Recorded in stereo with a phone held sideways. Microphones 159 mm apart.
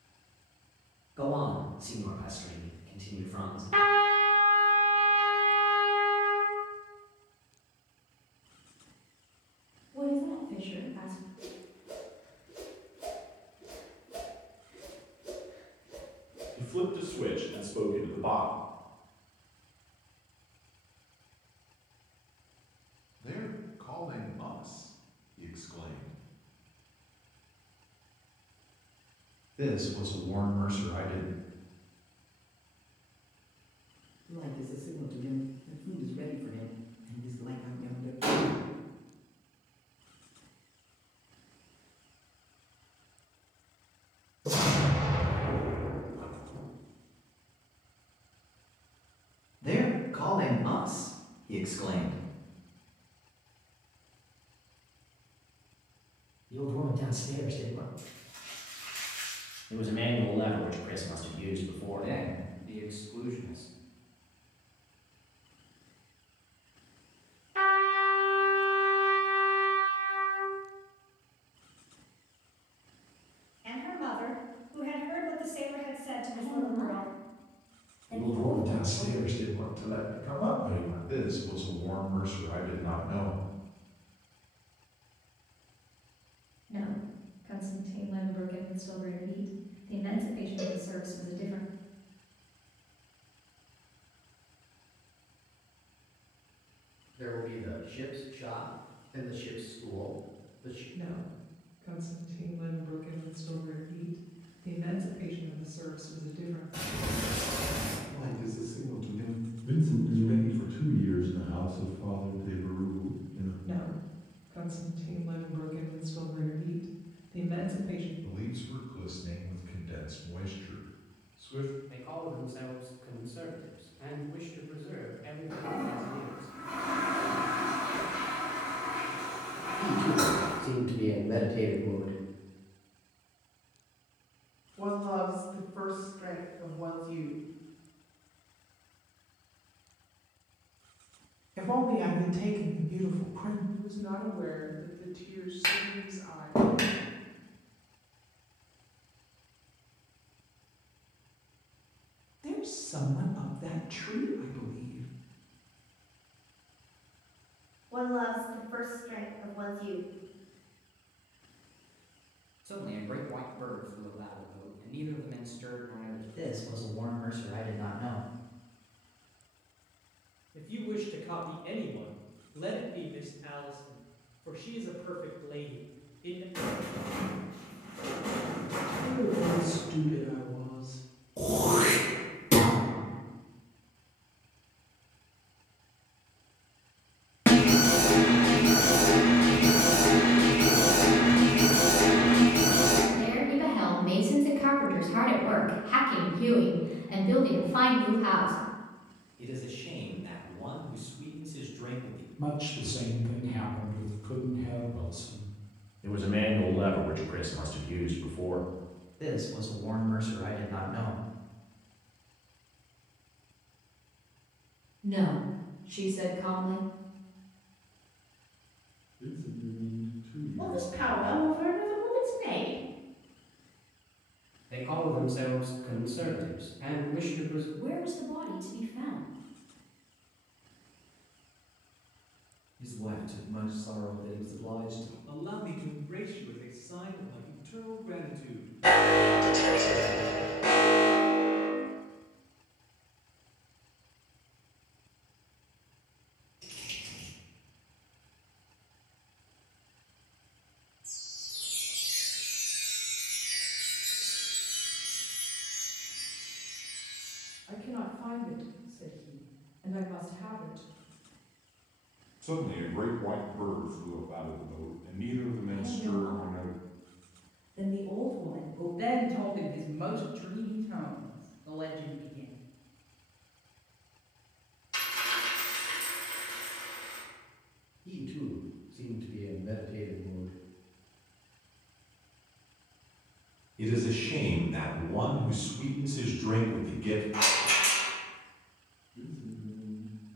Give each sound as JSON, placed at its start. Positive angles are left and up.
{"t": 1.2, "sound": "a man speaking", "side_deg": -40, "distance_m": 0.9}
{"t": 3.7, "sound": "a trumpet", "side_deg": -45, "distance_m": 0.7}
{"t": 9.9, "sound": "a woman speaking", "side_deg": -20, "distance_m": 1.2}
{"t": 11.4, "sound": "a whoosh", "side_deg": -5, "distance_m": 0.7}
{"t": 16.6, "sound": "a man speaking", "side_deg": -60, "distance_m": 0.8}
{"t": 23.2, "sound": "a man speaking", "side_deg": 30, "distance_m": 0.5}
{"t": 29.6, "sound": "a man speaking", "side_deg": -65, "distance_m": 0.7}
{"t": 34.3, "sound": "a man speaking", "side_deg": 70, "distance_m": 1.1}
{"t": 38.2, "sound": "a gunshot", "side_deg": -40, "distance_m": 0.8}
{"t": 44.5, "sound": "an explosion", "side_deg": -20, "distance_m": 0.6}
{"t": 49.6, "sound": "a man speaking", "side_deg": 50, "distance_m": 0.7}
{"t": 56.5, "sound": "a man speaking", "side_deg": 75, "distance_m": 1.4}
{"t": 58.0, "sound": "crumpling", "side_deg": -60, "distance_m": 0.7}
{"t": 59.7, "sound": "a man speaking", "side_deg": 50, "distance_m": 0.6}
{"t": 61.9, "sound": "a man speaking", "side_deg": -10, "distance_m": 0.8}
{"t": 67.5, "sound": "a trumpet", "side_deg": -50, "distance_m": 0.5}
{"t": 73.6, "sound": "a woman speaking", "side_deg": -45, "distance_m": 1.0}
{"t": 76.3, "sound": "a woman speaking", "side_deg": 15, "distance_m": 1.0}
{"t": 78.1, "sound": "a man speaking", "side_deg": 45, "distance_m": 0.6}
{"t": 81.1, "sound": "a man speaking", "side_deg": 80, "distance_m": 1.3}
{"t": 86.7, "sound": "a woman speaking", "side_deg": 85, "distance_m": 0.9}
{"t": 90.6, "sound": "a cowbell", "side_deg": 20, "distance_m": 0.5}
{"t": 97.2, "sound": "a man speaking", "side_deg": 75, "distance_m": 1.3}
{"t": 100.9, "sound": "a woman speaking", "side_deg": -75, "distance_m": 0.8}
{"t": 106.7, "sound": "crumpling", "side_deg": -25, "distance_m": 1.2}
{"t": 108.1, "sound": "a man speaking", "side_deg": 35, "distance_m": 1.2}
{"t": 109.7, "sound": "a man speaking", "side_deg": 25, "distance_m": 0.7}
{"t": 113.6, "sound": "a woman speaking", "side_deg": -30, "distance_m": 0.7}
{"t": 118.2, "sound": "a man speaking", "side_deg": 75, "distance_m": 1.1}
{"t": 121.9, "sound": "a man speaking", "side_deg": 15, "distance_m": 0.8}
{"t": 125.5, "sound": "a toilet flushing", "side_deg": -5, "distance_m": 0.6}
{"t": 129.8, "sound": "a man speaking", "side_deg": 15, "distance_m": 0.6}
{"t": 134.8, "sound": "a woman speaking", "side_deg": -25, "distance_m": 1.1}
{"t": 141.6, "sound": "a woman speaking", "side_deg": -60, "distance_m": 0.6}
{"t": 143.7, "sound": "a woman speaking", "side_deg": 25, "distance_m": 0.9}
{"t": 145.6, "sound": "tapping", "side_deg": 20, "distance_m": 0.5}
{"t": 152.4, "sound": "a woman speaking", "side_deg": 5, "distance_m": 0.7}
{"t": 157.9, "sound": "a woman speaking", "side_deg": -35, "distance_m": 1.1}
{"t": 162.7, "sound": "a man speaking", "side_deg": -80, "distance_m": 0.5}
{"t": 166.3, "sound": "a man speaking", "side_deg": 20, "distance_m": 1.2}
{"t": 170.5, "sound": "a woman speaking", "side_deg": 80, "distance_m": 0.6}
{"t": 176.5, "sound": "a rattle", "side_deg": 5, "distance_m": 1.0}
{"t": 179.0, "sound": "a woman speaking", "side_deg": 80, "distance_m": 1.4}
{"t": 181.4, "sound": "throat clearing", "side_deg": 50, "distance_m": 0.7}
{"t": 187.5, "sound": "an alarm", "side_deg": 10, "distance_m": 0.6}
{"t": 193.1, "sound": "a woman speaking", "side_deg": 60, "distance_m": 0.8}
{"t": 199.4, "sound": "a man speaking", "side_deg": -45, "distance_m": 0.6}
{"t": 202.4, "sound": "a man speaking", "side_deg": 25, "distance_m": 0.7}
{"t": 206.0, "sound": "a man speaking", "side_deg": 10, "distance_m": 0.6}
{"t": 209.2, "sound": "a man speaking", "side_deg": 5, "distance_m": 0.8}
{"t": 215.0, "sound": "a woman speaking", "side_deg": -55, "distance_m": 0.7}
{"t": 219.2, "sound": "a man speaking", "side_deg": 35, "distance_m": 0.8}
{"t": 220.6, "sound": "a woman speaking", "side_deg": -75, "distance_m": 0.8}
{"t": 224.7, "sound": "a man speaking", "side_deg": -70, "distance_m": 1.2}
{"t": 227.8, "sound": "a woman speaking", "side_deg": -45, "distance_m": 1.0}
{"t": 232.8, "sound": "a man speaking", "side_deg": 70, "distance_m": 1.3}
{"t": 235.3, "sound": "a man speaking", "side_deg": 85, "distance_m": 0.7}
{"t": 238.8, "sound": "an alarm", "side_deg": 25, "distance_m": 1.3}
{"t": 246.6, "sound": "crumpling", "side_deg": -25, "distance_m": 1.4}
{"t": 251.0, "sound": "a chime", "side_deg": 40, "distance_m": 1.4}
{"t": 257.7, "sound": "a woman speaking", "side_deg": -35, "distance_m": 1.1}
{"t": 262.4, "sound": "a man speaking", "side_deg": -55, "distance_m": 0.7}
{"t": 265.7, "sound": "a woman speaking", "side_deg": -50, "distance_m": 0.8}
{"t": 269.0, "sound": "a woman speaking", "side_deg": -70, "distance_m": 0.7}
{"t": 274.9, "sound": "a dropped coin", "side_deg": 25, "distance_m": 0.8}
{"t": 278.1, "sound": "a man speaking", "side_deg": 70, "distance_m": 1.4}
{"t": 283.8, "sound": "a man speaking", "side_deg": -75, "distance_m": 1.2}
{"t": 287.3, "sound": "a rattle", "side_deg": 50, "distance_m": 1.6}
{"t": 289.1, "sound": "a man speaking", "side_deg": 25, "distance_m": 1.3}